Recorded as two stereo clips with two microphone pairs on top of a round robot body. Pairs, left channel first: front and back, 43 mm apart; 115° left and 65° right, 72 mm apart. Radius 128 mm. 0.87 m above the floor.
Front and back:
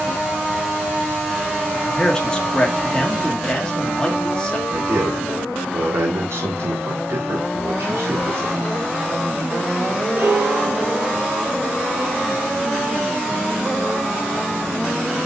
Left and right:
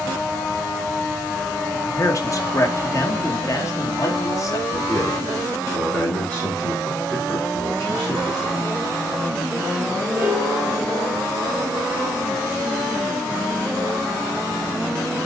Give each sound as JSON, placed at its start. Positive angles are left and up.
{"t": 1.7, "sound": "a man speaking", "azimuth_deg": 75, "distance_m": 2.0}
{"t": 4.7, "sound": "a man speaking", "azimuth_deg": -165, "distance_m": 4.5}
{"t": 10.2, "sound": "a piano", "azimuth_deg": -140, "distance_m": 6.0}